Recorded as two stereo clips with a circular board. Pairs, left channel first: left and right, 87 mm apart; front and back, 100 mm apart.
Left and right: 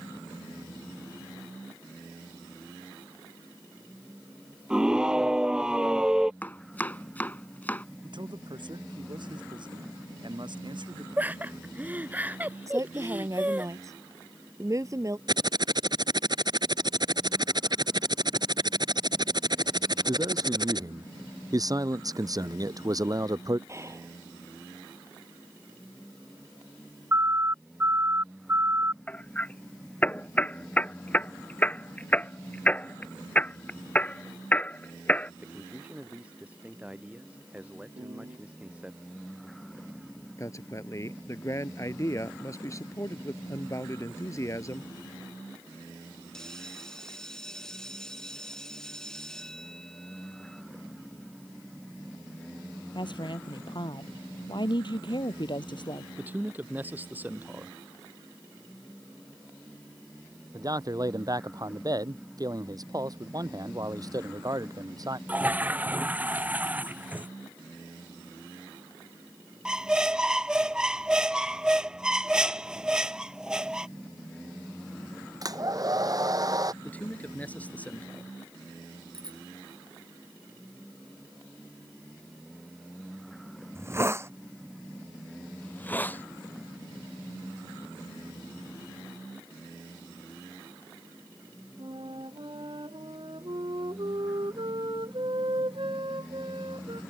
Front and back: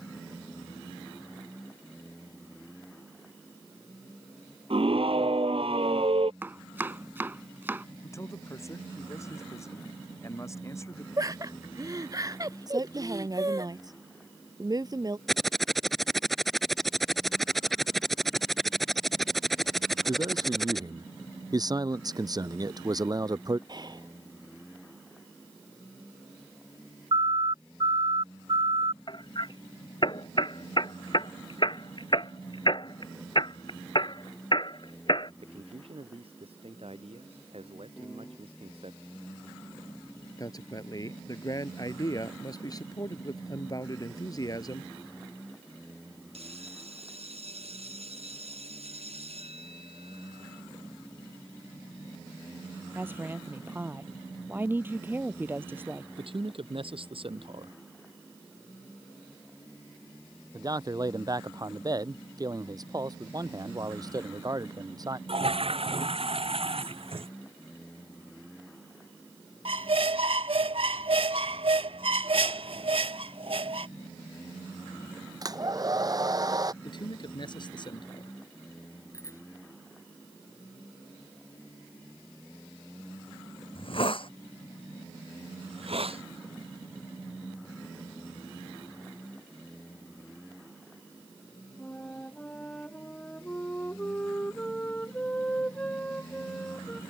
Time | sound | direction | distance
4.7 | a scream | 170° right | ?
6.4 | chopping | 135° left | ?
8.0 | a man speaking | 60° right | ?
11.2 | laughter | 150° right | ?
12.7 | a woman speaking | 135° right | ?
15.3 | typing on a keyboard | 90° right | ?
20.1 | a man speaking | 135° right | ?
23.7 | whispering | 140° right | ?
27.1 | a siren | 150° right | ?
29.1 | hammering | 20° left | ?
35.4 | a man speaking | 165° right | ?
38.0 | a piano | 85° right | ?
40.4 | a man speaking | 45° left | ?
46.3 | a bell | 175° left | ?
53.0 | a woman speaking | 110° left | ?
56.2 | a man speaking | 160° right | ?
60.5 | a man speaking | 130° right | ?
65.3 | a toilet flushing | 160° right | ?
69.7 | a squeak | 170° right | ?
75.4 | a hair dryer | 130° right | ?
76.8 | a man speaking | 20° left | ?
79.1 | a bicycle bell | 60° right | ?
83.8 | a hiss | 30° right | ?
85.6 | a hiss | 160° left | ?
91.8 | a flute | 80° right | ?